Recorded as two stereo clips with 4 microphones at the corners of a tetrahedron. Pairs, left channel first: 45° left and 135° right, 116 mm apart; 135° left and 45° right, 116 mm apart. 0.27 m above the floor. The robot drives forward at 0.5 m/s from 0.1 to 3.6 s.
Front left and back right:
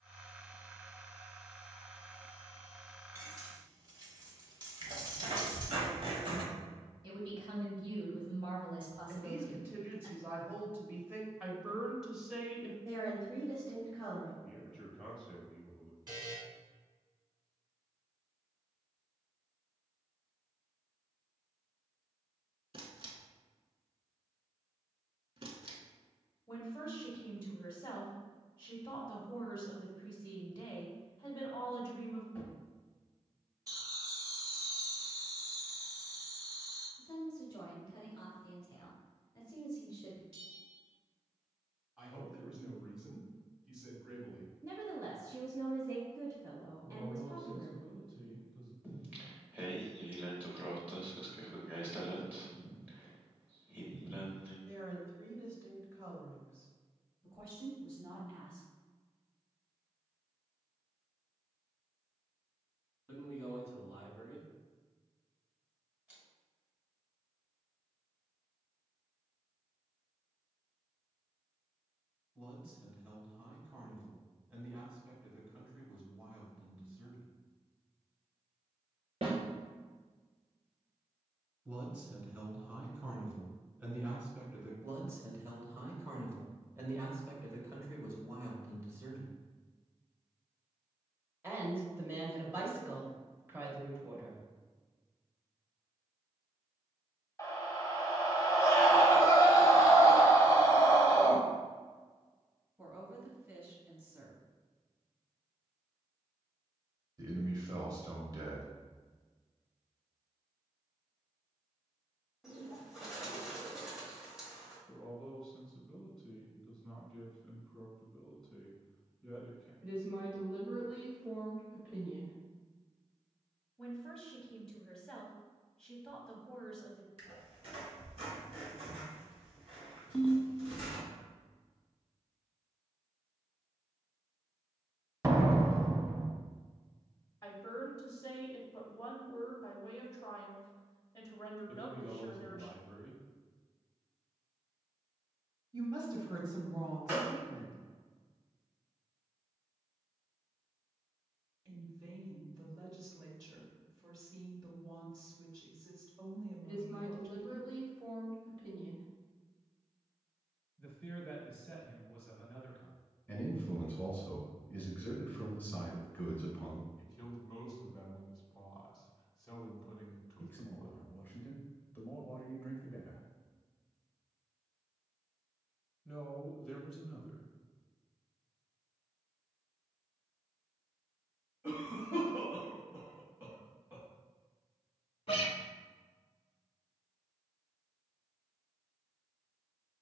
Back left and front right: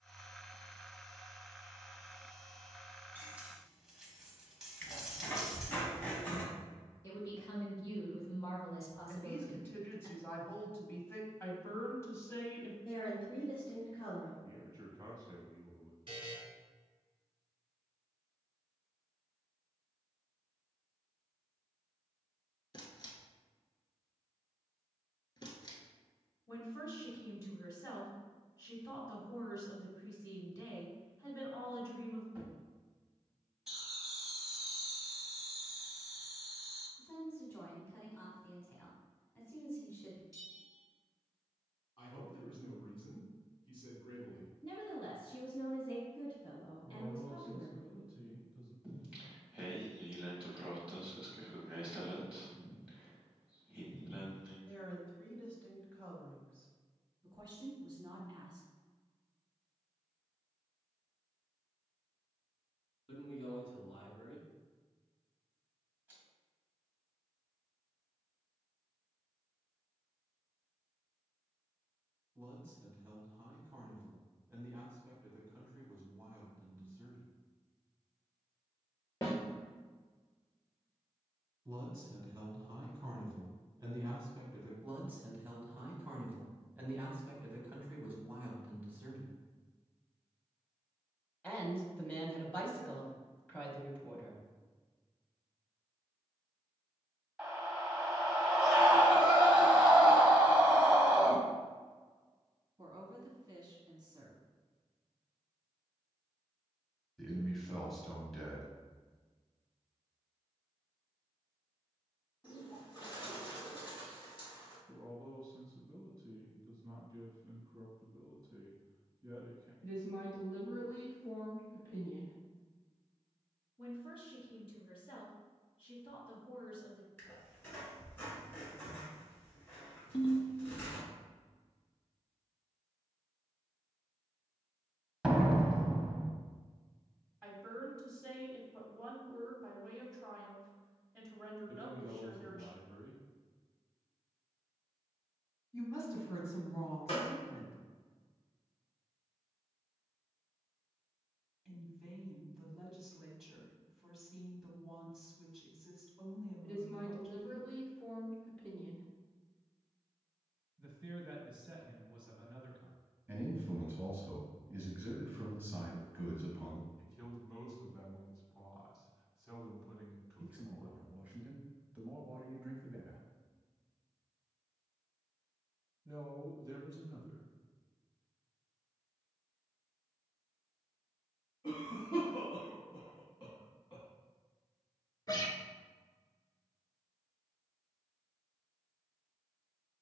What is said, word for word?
It would become imbued with marvelous These possibility. contingencies I hold to be thing I burn to say if They are in three distinct colors. the amateur concert neighborhood. When first she came to herself, she thought the horrors of the preceding day had been all a dream of me. Simon joined, cutting off the entail. As soon as he should be. I hope there is no reason, he said gravely. Nevertheless, she was known as a good fellow and was popular. Hej, jag gillar inte att prata så jag ska sjunga istället. Himlen. They are in three distinct colorings. The question was not asked. Shouldn't we go into the library? Floods had held high carnival, and the aspect of the country was wild and deserted. Floods had held high carnival, and the aspect of the floods had held high carnival, and the aspect of the country was wild and deserted. And the man had a bicycle, cried the reporter. Pour over the fish and serve. The enemy fell stone dead. But although sensibility does not give incorruptibility, yet it can. It is my deliberately formed opinion. When first she came to herself, she thought the horrors of the... I burn to say if but one word by way of triumph, and to render doubly sure their... library. You must have heard some wrong statement. In vain the legislature, foreseeing the wants which exist only among... It is my deliberately formed opinion. The fear that beset him was of another kind. An influence also is exerted from the side of goods upon... He killed most of them with his paws, seldom putting control in Washington. The more bargaining rights, the better. No, there was another.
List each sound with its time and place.
3.1 s cutlery clinking: 100° right, 0.8 m; by 5.7 s 125° right, 0.9 m
4.8 s a squeak: 155° right, 1.0 m
7.0 s a woman speaking: 170° right, 1.7 m
9.1 s a woman speaking: 175° left, 1.1 m
11.4 s a woman speaking: 145° left, 1.0 m
12.8 s a woman speaking: 160° left, 1.5 m
14.4 s a man speaking: 55° right, 1.1 m
16.1 s a buzzer: 85° right, 1.1 m
22.7 s a camera shutter: 175° right, 0.9 m
26.5 s a woman speaking: 100° left, 1.4 m
32.4 s a cupboard door: 5° right, 1.0 m
33.7 s laughter: 125° right, 1.3 m
37.0 s a woman speaking: 75° left, 1.2 m
40.3 s a bell: 100° right, 0.8 m
42.0 s a man speaking: 140° left, 1.6 m
44.6 s a woman speaking: 170° left, 1.6 m
46.9 s a man speaking: 120° right, 1.6 m
48.8 s singing: 95° right, 1.5 m
54.7 s a woman speaking: 165° right, 1.4 m
57.2 s a woman speaking: 85° right, 1.4 m
63.1 s a man speaking: 160° left, 2.0 m
66.1 s a man speaking: 85° right, 1.5 m
72.3 s a man speaking: 80° right, 1.7 m
79.2 s a snare drum: 160° right, 1.7 m
81.7 s a man speaking: 80° right, 1.6 m
84.8 s a man speaking: 100° right, 1.1 m
91.4 s a woman speaking: 170° right, 1.1 m
97.4 s a scream: 20° left, 1.0 m
102.8 s a woman speaking: 75° right, 1.2 m
107.2 s a man speaking: 140° right, 1.0 m
112.4 s a bird: 140° left, 1.7 m
114.9 s a man speaking: 50° right, 1.3 m
119.8 s a woman speaking: 160° left, 1.1 m
123.8 s a woman speaking: 130° left, 1.9 m
127.2 s a squeak: 155° right, 1.8 m
130.1 s a ringtone: 130° left, 0.8 m
135.2 s a door slam: 115° right, 0.8 m
137.4 s a woman speaking: 55° left, 1.3 m
141.7 s a man speaking: 70° right, 1.0 m
145.7 s a woman speaking: 170° right, 1.4 m
147.1 s a gunshot: 150° left, 1.9 m
151.7 s a woman speaking: 130° right, 1.7 m
156.6 s a woman speaking: 150° right, 1.5 m
160.8 s a man speaking: 30° right, 1.1 m
163.3 s a man speaking: 10° right, 1.2 m
167.0 s a man speaking: 125° left, 1.6 m
170.4 s a man speaking: 5° left, 0.9 m
176.1 s a man speaking: 45° right, 1.2 m
181.6 s a cough: 160° left, 1.4 m
185.3 s a guitar: 80° left, 0.7 m